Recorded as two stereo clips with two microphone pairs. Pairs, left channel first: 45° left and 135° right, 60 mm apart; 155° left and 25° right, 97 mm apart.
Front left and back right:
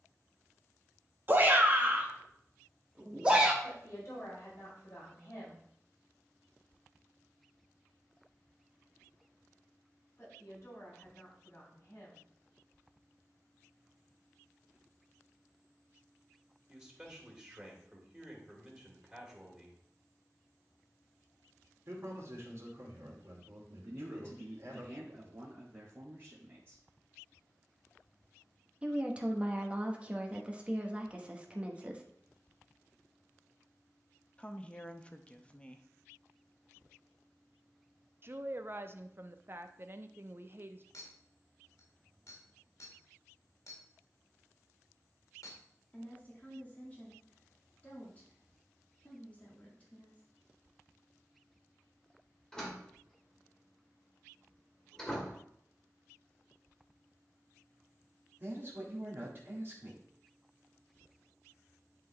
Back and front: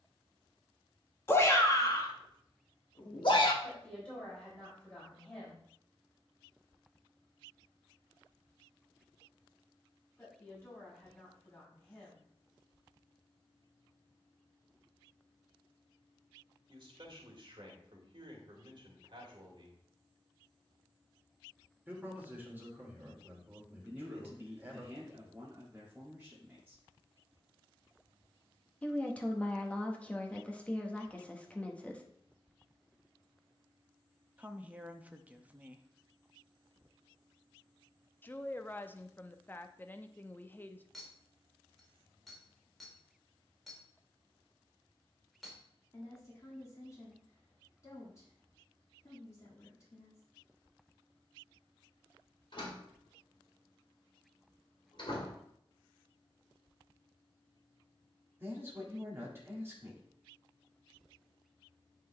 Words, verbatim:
But Theodora had not forgotten him. But Theodora had not forgotten him. He especially shrank from hearing her mentioned casually. Two propositions are coherent when both may be true to be and the hand of one of their former shipmates. Here we are told by our law of cure that the sphere of Lachesis commences. Come here and forgive me. Joy arising from the fact that anything we hate is... And as to condescension, don't. Don't use that word between us. That is what you are not to ask me.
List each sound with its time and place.
1.3 s a shout: 160° right, 1.2 m; by 3.5 s 155° left, 1.9 m
3.6 s a woman speaking: 75° left, 4 m
10.2 s a woman speaking: 85° left, 4 m
16.7 s a man speaking: 60° right, 2.5 m
21.9 s a man speaking: 95° right, 2.5 m
23.9 s a man speaking: 95° right, 1.8 m
28.8 s a woman speaking: 160° right, 0.9 m
34.4 s a woman speaking: 25° left, 0.6 m
38.2 s a woman speaking: 150° right, 0.5 m
40.9 s a clink: 65° left, 1.8 m
45.9 s a woman speaking: 105° left, 1.8 m
52.5 s a door slam: 125° left, 2 m
58.4 s a man speaking: 90° right, 1.7 m